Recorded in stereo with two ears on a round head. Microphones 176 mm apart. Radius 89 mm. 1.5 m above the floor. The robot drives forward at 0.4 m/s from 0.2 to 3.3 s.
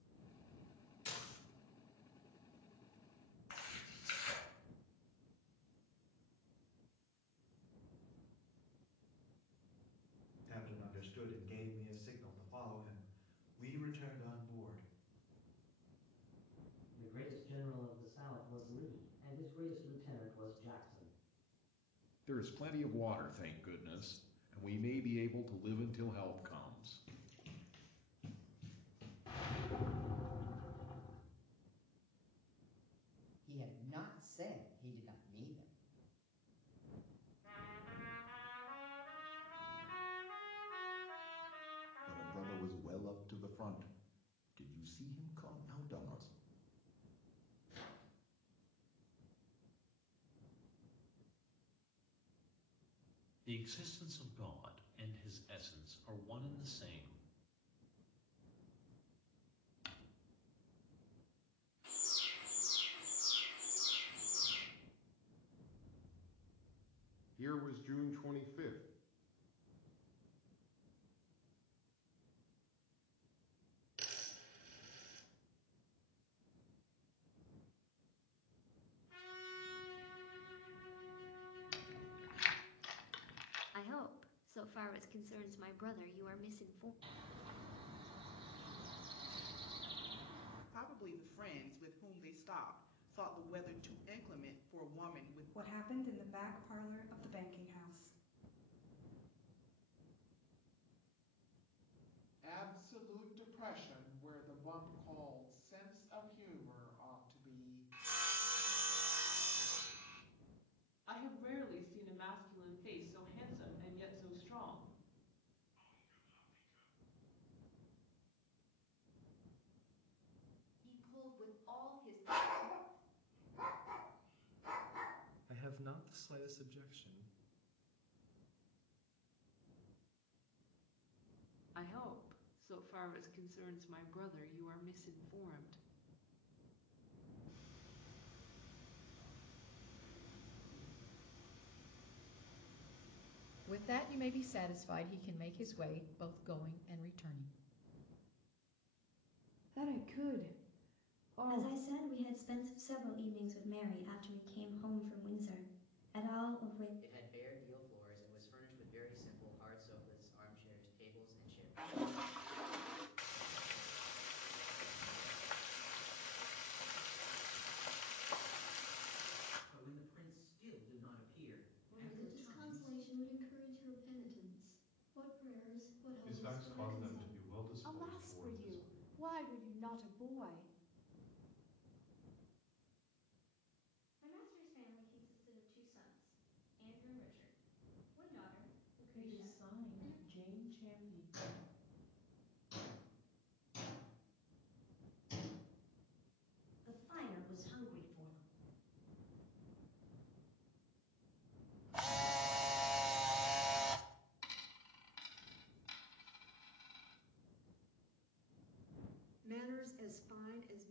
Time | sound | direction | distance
1.1 | dishes clattering | 30° left (ahead or behind) | 1.7 m
3.5 | tearing paper | 70° left (ahead or behind) | 4 m
10.5 | a man speaking | 75° left (ahead or behind) | 4.5 m
16.9 | a man speaking | 75° left (ahead or behind) | 5.5 m
22.3 | a man speaking | 50° left (ahead or behind) | 0.8 m
27.1 | running footsteps | 25° left (ahead or behind) | 2 m
29.3 | a whoosh | 20° left (ahead or behind) | 0.9 m
33.5 | a man speaking | 25° right (ahead or behind) | 1.7 m
37.4 | a trumpet | 65° left (ahead or behind) | 4.5 m
42.1 | a man speaking | 15° left (ahead or behind) | 1.6 m
47.7 | a microwave | 65° left (ahead or behind) | 4 m
53.5 | a man speaking | centre (ahead or behind) | 1.6 m
59.9 | crumpling | 55° left (ahead or behind) | 0.8 m
61.8 | an alarm | 70° left (ahead or behind) | 4 m
65.7 | an explosion | 70° left (ahead or behind) | 4 m
67.4 | a man speaking | 80° left | 0.7 m
74.0 | a dropped coin | 40° right (ahead or behind) | 1.4 m
79.1 | a trumpet | 80° left | 3.5 m
81.7 | chewing | 65° left (ahead or behind) | 0.8 m
83.7 | a woman speaking | 75° left (ahead or behind) | 0.7 m
87.0 | a bird | 25° right (ahead or behind) | 0.8 m
90.7 | a woman speaking | 55° left (ahead or behind) | 1.1 m
95.5 | a woman speaking | 30° left (ahead or behind) | 2 m
102.4 | a woman speaking | 30° left (ahead or behind) | 3 m
107.9 | sawing | 10° right (ahead or behind) | 0.8 m
111.1 | a woman speaking | 60° left (ahead or behind) | 2.5 m
115.8 | whispering | 85° left | 4 m
120.8 | a woman speaking | 60° left (ahead or behind) | 4 m
122.3 | a dog barking | 5° right (ahead or behind) | 2 m
125.5 | a man speaking | 80° right | 0.7 m
131.8 | a woman speaking | 75° left (ahead or behind) | 1.1 m
137.5 | ticking | 65° left (ahead or behind) | 2.5 m
143.7 | a woman speaking | 45° left (ahead or behind) | 0.7 m
149.8 | a woman speaking | 40° right (ahead or behind) | 0.6 m
151.5 | a woman speaking | 75° left (ahead or behind) | 2 m
157.0 | a man speaking | 85° left | 2.5 m
161.8 | a toilet flushing | 5° right (ahead or behind) | 0.6 m
163.2 | frying | 40° left (ahead or behind) | 0.7 m
169.7 | a man speaking | 90° left | 5.5 m
171.9 | a woman speaking | 55° left (ahead or behind) | 4.5 m
176.2 | a man speaking | 65° left (ahead or behind) | 4.5 m
177.8 | a woman speaking | centre (ahead or behind) | 1.7 m
184.2 | a woman speaking | 85° left | 2.5 m
189.1 | a woman speaking | 75° left (ahead or behind) | 2 m
191.3 | footsteps | 60° left (ahead or behind) | 3.5 m
196.8 | a woman speaking | 80° left | 6 m
201.9 | a camera shutter | 5° right (ahead or behind) | 0.6 m
204.4 | a dropped coin | 15° left (ahead or behind) | 1.2 m
209.4 | a woman speaking | 50° right (ahead or behind) | 1.0 m